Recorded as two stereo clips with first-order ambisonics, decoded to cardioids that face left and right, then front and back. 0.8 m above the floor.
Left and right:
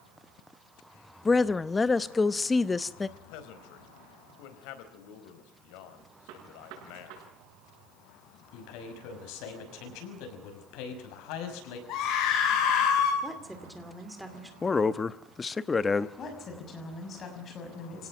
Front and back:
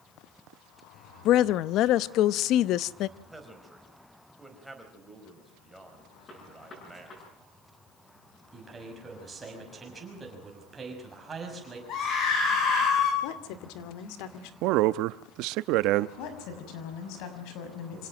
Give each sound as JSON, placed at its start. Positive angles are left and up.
{"t": 1.2, "sound": "a woman speaking", "azimuth_deg": 20, "distance_m": 0.6}
{"t": 3.2, "sound": "a man speaking", "azimuth_deg": 95, "distance_m": 4.0}
{"t": 6.3, "sound": "a gunshot", "azimuth_deg": -70, "distance_m": 7.0}
{"t": 8.5, "sound": "a man speaking", "azimuth_deg": 105, "distance_m": 6.0}
{"t": 11.9, "sound": "a scream", "azimuth_deg": 50, "distance_m": 7.5}
{"t": 13.2, "sound": "a woman speaking", "azimuth_deg": 0, "distance_m": 2.5}
{"t": 14.6, "sound": "a man speaking", "azimuth_deg": 165, "distance_m": 0.8}
{"t": 16.2, "sound": "a woman speaking", "azimuth_deg": 30, "distance_m": 6.0}